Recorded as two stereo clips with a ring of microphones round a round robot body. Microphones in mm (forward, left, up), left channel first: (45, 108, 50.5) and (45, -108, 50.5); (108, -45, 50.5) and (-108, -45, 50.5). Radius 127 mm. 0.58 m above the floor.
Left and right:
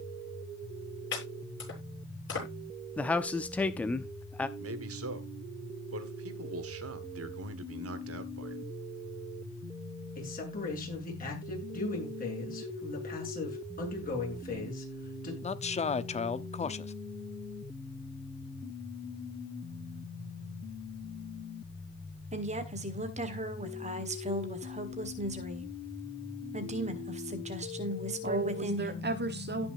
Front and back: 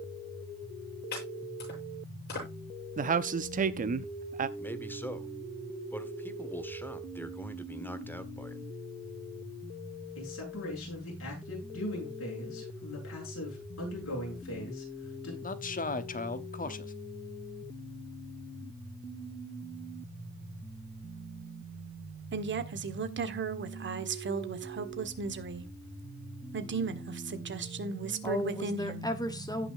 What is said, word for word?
The house is taken. At Maybe so. But if people will shop, they're going to be knocked out by it. A separation of the active doing phase from the passive undergoing phase. Did not shy, child. Cautious. And yet, as he looked at her with eyes filled with hopeless misery, a demon of suggestion whispered oh, within him. Was there him, ever so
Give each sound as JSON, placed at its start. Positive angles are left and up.
{"t": 1.1, "sound": "chopping", "azimuth_deg": 55, "distance_m": 10.0}
{"t": 3.0, "sound": "a man speaking", "azimuth_deg": 170, "distance_m": 0.7}
{"t": 4.6, "sound": "a man speaking", "azimuth_deg": -80, "distance_m": 1.6}
{"t": 10.2, "sound": "a man speaking", "azimuth_deg": 40, "distance_m": 7.5}
{"t": 15.4, "sound": "a man speaking", "azimuth_deg": 40, "distance_m": 1.0}
{"t": 22.3, "sound": "a woman speaking", "azimuth_deg": -150, "distance_m": 1.7}
{"t": 28.2, "sound": "a woman speaking", "azimuth_deg": -70, "distance_m": 1.3}